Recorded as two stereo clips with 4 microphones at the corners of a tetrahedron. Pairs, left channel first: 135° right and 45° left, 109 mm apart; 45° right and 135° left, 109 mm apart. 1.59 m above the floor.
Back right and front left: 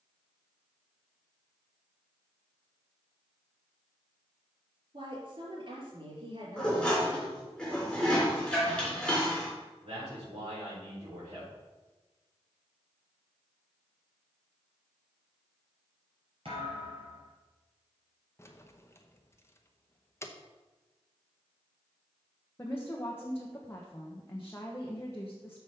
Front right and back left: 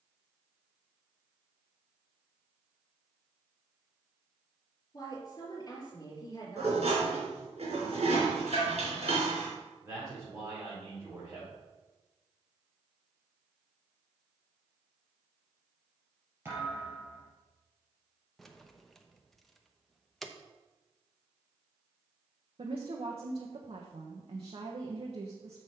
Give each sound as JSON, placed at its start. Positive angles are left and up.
{"t": 4.9, "sound": "a woman speaking", "azimuth_deg": 10, "distance_m": 4.0}
{"t": 6.6, "sound": "dishes clattering", "azimuth_deg": 145, "distance_m": 3.5}
{"t": 9.8, "sound": "a man speaking", "azimuth_deg": 70, "distance_m": 4.0}
{"t": 16.4, "sound": "a thud", "azimuth_deg": 70, "distance_m": 3.5}
{"t": 18.4, "sound": "keys jangling", "azimuth_deg": -130, "distance_m": 0.8}
{"t": 22.6, "sound": "a woman speaking", "azimuth_deg": 160, "distance_m": 1.1}